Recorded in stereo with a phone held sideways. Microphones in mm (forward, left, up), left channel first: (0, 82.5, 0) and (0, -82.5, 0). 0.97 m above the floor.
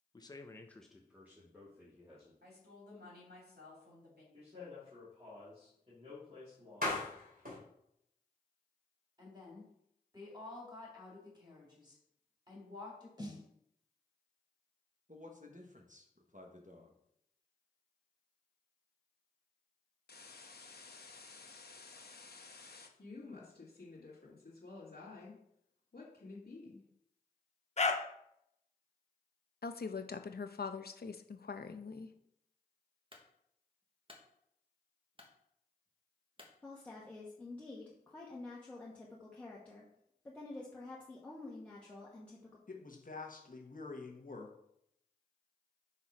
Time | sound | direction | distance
0.1 | a man speaking | 25° left (ahead or behind) | 0.9 m
2.4 | a woman speaking | 80° right | 3 m
4.3 | a man speaking | 40° right (ahead or behind) | 2 m
6.8 | a door slam | 60° right (ahead or behind) | 3 m
9.2 | a woman speaking | 25° right (ahead or behind) | 2.5 m
13.2 | a snare drum | 25° right (ahead or behind) | 0.8 m
15.1 | a man speaking | 50° right (ahead or behind) | 1.1 m
20.1 | a hiss | 75° left (ahead or behind) | 0.7 m
23.0 | a woman speaking | 80° left | 1.9 m
27.8 | a dog barking | 45° left (ahead or behind) | 0.6 m
29.6 | a woman speaking | 75° left (ahead or behind) | 0.6 m
33.1 | a clunk | 35° right (ahead or behind) | 1.1 m
36.6 | a woman speaking | 5° left (ahead or behind) | 1.1 m
42.7 | a man speaking | 55° left (ahead or behind) | 1.2 m